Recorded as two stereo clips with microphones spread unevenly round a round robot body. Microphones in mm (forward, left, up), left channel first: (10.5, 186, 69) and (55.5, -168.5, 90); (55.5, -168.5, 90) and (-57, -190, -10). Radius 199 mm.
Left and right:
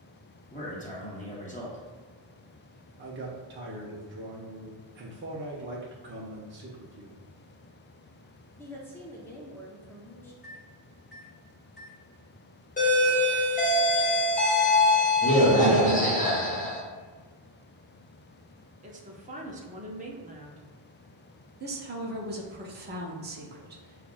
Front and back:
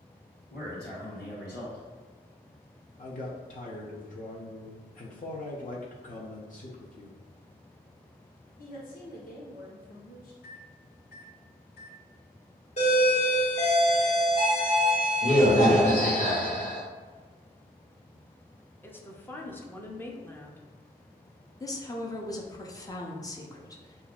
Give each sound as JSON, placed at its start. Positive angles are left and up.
{"t": 0.5, "sound": "a man speaking", "azimuth_deg": 40, "distance_m": 1.8}
{"t": 3.0, "sound": "a man speaking", "azimuth_deg": -50, "distance_m": 0.9}
{"t": 8.6, "sound": "a woman speaking", "azimuth_deg": 30, "distance_m": 1.0}
{"t": 10.4, "sound": "a microwave", "azimuth_deg": 10, "distance_m": 1.5}
{"t": 12.8, "sound": "a doorbell", "azimuth_deg": 85, "distance_m": 1.5}
{"t": 18.8, "sound": "a woman speaking", "azimuth_deg": -140, "distance_m": 0.8}
{"t": 21.6, "sound": "a woman speaking", "azimuth_deg": -120, "distance_m": 0.9}